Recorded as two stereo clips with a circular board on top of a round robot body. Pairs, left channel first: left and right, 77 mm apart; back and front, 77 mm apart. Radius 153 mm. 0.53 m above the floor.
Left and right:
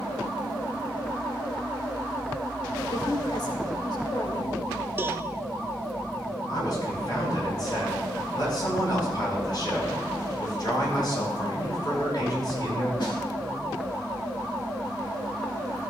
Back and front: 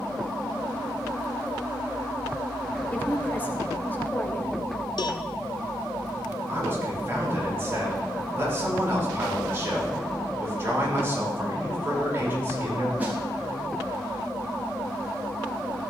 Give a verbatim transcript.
I was confounded and said, let someone else pilot the ship, withdrawing myself from any further agency in their work.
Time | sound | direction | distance
2.9 | a woman speaking | 115° left | 2.5 m
5.0 | a cowbell | 155° right | 0.8 m
6.5 | a man speaking | 60° left | 6.5 m
13.0 | a snare drum | 65° left | 4.5 m